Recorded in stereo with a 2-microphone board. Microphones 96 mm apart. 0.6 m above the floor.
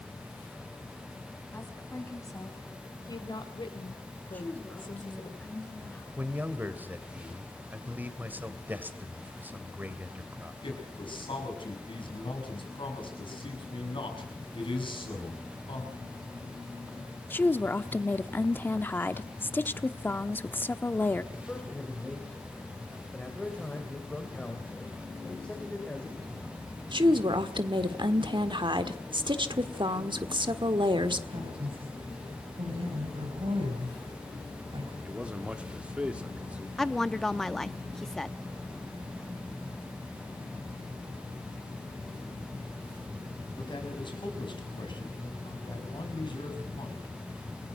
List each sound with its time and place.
1.5 s a woman speaking: 25° left (ahead or behind), 5 m; by 5.3 s 50° left (ahead or behind), 2.5 m
4.3 s a woman speaking: 20° left (ahead or behind), 7 m
6.2 s a man speaking: 20° right (ahead or behind), 2 m
10.6 s a man speaking: 60° left (ahead or behind), 6.5 m
17.3 s a woman speaking: 20° left (ahead or behind), 0.9 m
21.3 s a man speaking: 10° left (ahead or behind), 2.5 m
26.9 s a woman speaking: 55° right (ahead or behind), 1.4 m
31.3 s a woman speaking: 70° right (ahead or behind), 4.5 m
35.0 s a man speaking: 10° right (ahead or behind), 1.4 m
36.8 s a woman speaking: 5° left (ahead or behind), 0.5 m
43.5 s a man speaking: 55° left (ahead or behind), 4.5 m